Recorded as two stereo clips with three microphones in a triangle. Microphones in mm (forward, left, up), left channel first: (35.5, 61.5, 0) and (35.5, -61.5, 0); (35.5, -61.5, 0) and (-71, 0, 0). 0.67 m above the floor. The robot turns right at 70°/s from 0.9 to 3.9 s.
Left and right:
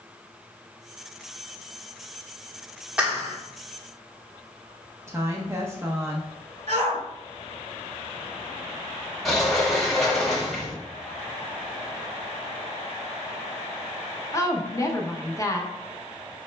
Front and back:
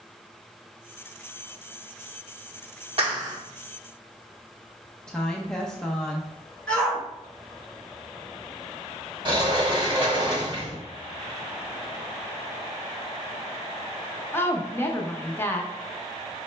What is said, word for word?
Time passed on. Oh, never mind that.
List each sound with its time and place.
3.0 s a clap: 170° right, 1.2 m; by 3.4 s 145° right, 1.2 m
5.1 s a woman speaking: 105° right, 0.6 m
6.7 s a shout: 115° right, 2.5 m
9.2 s a sliding door: straight behind, 1.3 m
14.3 s a woman speaking: 35° left, 0.7 m